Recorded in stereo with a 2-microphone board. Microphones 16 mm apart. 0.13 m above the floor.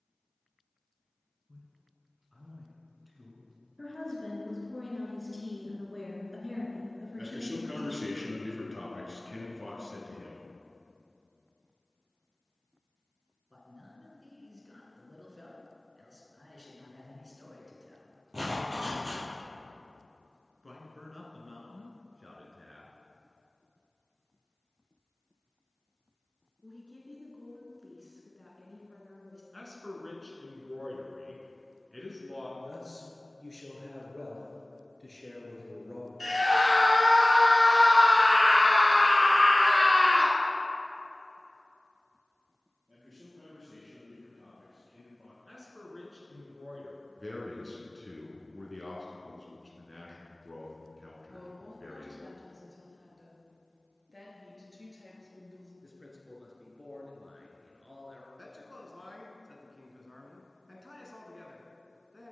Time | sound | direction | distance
1.5 | a man speaking | centre (ahead or behind) | 1.7 m
3.8 | a woman speaking | 25° left (ahead or behind) | 2 m
7.2 | a man speaking | 30° right (ahead or behind) | 1.6 m
13.5 | a man speaking | centre (ahead or behind) | 1.8 m
18.3 | a zipper | 50° right (ahead or behind) | 3 m
20.6 | a man speaking | 15° left (ahead or behind) | 1.3 m
26.6 | a woman speaking | 35° left (ahead or behind) | 1.5 m
29.5 | a man speaking | 10° left (ahead or behind) | 1.4 m
32.6 | a man speaking | 50° left (ahead or behind) | 1.7 m
36.2 | a scream | 20° right (ahead or behind) | 1.5 m
42.9 | a man speaking | 55° right (ahead or behind) | 2.5 m
45.5 | a man speaking | 10° right (ahead or behind) | 1.6 m
47.2 | a man speaking | 25° left (ahead or behind) | 1.1 m
51.3 | a woman speaking | 25° right (ahead or behind) | 2.0 m
55.8 | a man speaking | 30° left (ahead or behind) | 1.4 m
58.4 | a man speaking | 5° right (ahead or behind) | 1.1 m